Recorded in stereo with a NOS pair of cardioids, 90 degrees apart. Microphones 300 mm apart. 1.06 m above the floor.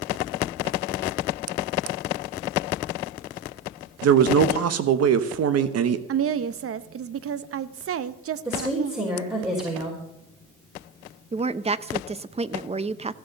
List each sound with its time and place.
4.0 s a man speaking: 55° right, 1.1 m
6.1 s a woman speaking: 50° right, 0.8 m
8.4 s a woman speaking: 15° right, 4.5 m
11.3 s a woman speaking: 20° right, 0.7 m